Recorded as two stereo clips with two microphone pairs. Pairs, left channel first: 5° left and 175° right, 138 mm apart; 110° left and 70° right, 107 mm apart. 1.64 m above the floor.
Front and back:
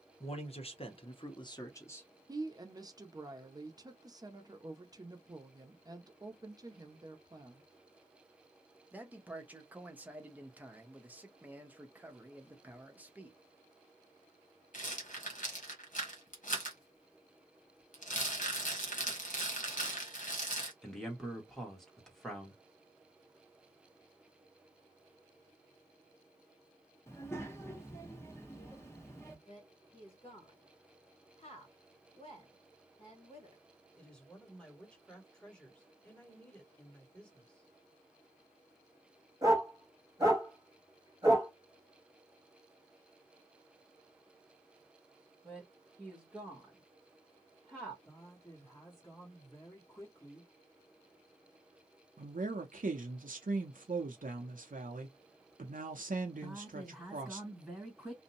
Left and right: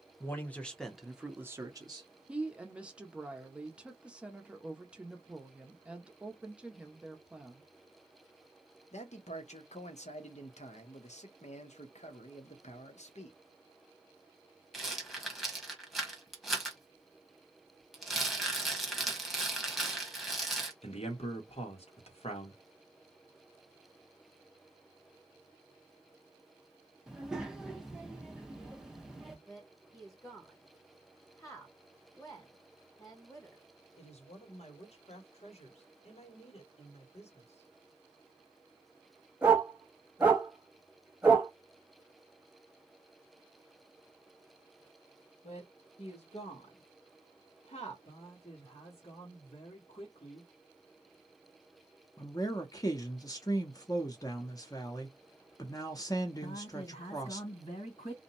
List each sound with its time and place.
0.2 s a man speaking: 40° left, 1.0 m; by 2.1 s 65° right, 0.7 m
2.3 s a woman speaking: 145° right, 0.6 m
8.9 s a man speaking: 105° left, 0.8 m
14.7 s a rattle: 20° left, 1.0 m
20.8 s a man speaking: 95° left, 1.2 m
27.1 s a child speaking: straight ahead, 0.8 m
29.5 s a woman speaking: 50° left, 1.5 m
34.0 s a woman speaking: 90° left, 1.5 m
39.4 s a dog barking: 130° right, 1.1 m
45.4 s a woman speaking: 100° left, 1.0 m
48.0 s a man speaking: 80° left, 1.2 m
52.2 s a man speaking: 165° left, 0.5 m
56.4 s a man speaking: 100° left, 1.8 m